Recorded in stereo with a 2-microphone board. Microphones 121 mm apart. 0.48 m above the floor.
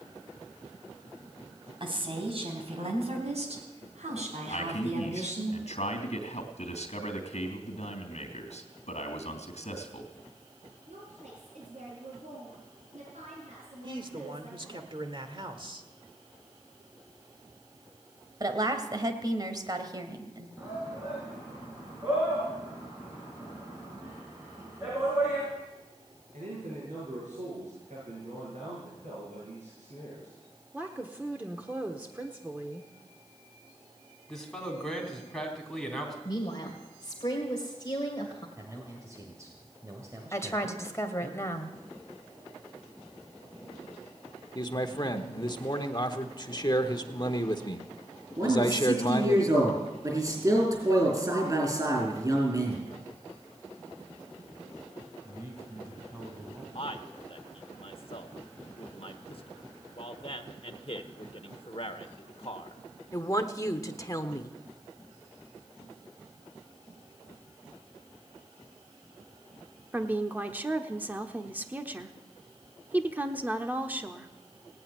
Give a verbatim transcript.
A sage and philanthropist? How should I have I the ambition? And tried to get help to discover the cave of the diamond makers, but I was unsuccessful. Your place is where you were born. In a fine house. He's the one who's kept her in that house. But at last, the head bee nurse got a hearing. An infinite number of souls have been drawn down to hell by these snares. Lack of food and clothes, principally. This fellow Grant is practically an out. Meanwhile, Spring was stealing upon. I have no antecedents. No one's I tried to discover it now. He is my friend, and this morning offered to share his money with me. One As I shared mine. Years old, but he still toiled side by side with young men. I protected myself with my pistol, while them and him were getting Ferrara into the car. I want you to tell me. From being quite sure of himself and his future, he becomes not at all sure.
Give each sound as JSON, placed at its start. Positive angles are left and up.
{"t": 1.8, "sound": "a woman speaking", "side_deg": -45, "distance_m": 3.5}
{"t": 4.5, "sound": "a man speaking", "side_deg": 65, "distance_m": 3.0}
{"t": 10.9, "sound": "a woman speaking", "side_deg": -80, "distance_m": 5.5}
{"t": 13.8, "sound": "a man speaking", "side_deg": -40, "distance_m": 1.5}
{"t": 18.4, "sound": "a woman speaking", "side_deg": -35, "distance_m": 1.8}
{"t": 20.6, "sound": "a shout", "side_deg": -25, "distance_m": 5.0}
{"t": 26.3, "sound": "a man speaking", "side_deg": -80, "distance_m": 7.5}
{"t": 30.7, "sound": "a woman speaking", "side_deg": -15, "distance_m": 1.2}
{"t": 34.3, "sound": "a man speaking", "side_deg": 0, "distance_m": 3.5}
{"t": 36.2, "sound": "a woman speaking", "side_deg": 35, "distance_m": 2.5}
{"t": 38.6, "sound": "a man speaking", "side_deg": -25, "distance_m": 2.5}
{"t": 40.3, "sound": "a woman speaking", "side_deg": 25, "distance_m": 1.8}
{"t": 44.5, "sound": "a man speaking", "side_deg": 35, "distance_m": 1.1}
{"t": 48.4, "sound": "a man speaking", "side_deg": -30, "distance_m": 5.5}
{"t": 55.2, "sound": "a man speaking", "side_deg": -25, "distance_m": 4.0}
{"t": 56.8, "sound": "a man speaking", "side_deg": 50, "distance_m": 1.1}
{"t": 63.1, "sound": "a woman speaking", "side_deg": 30, "distance_m": 1.0}
{"t": 69.9, "sound": "a woman speaking", "side_deg": -15, "distance_m": 1.0}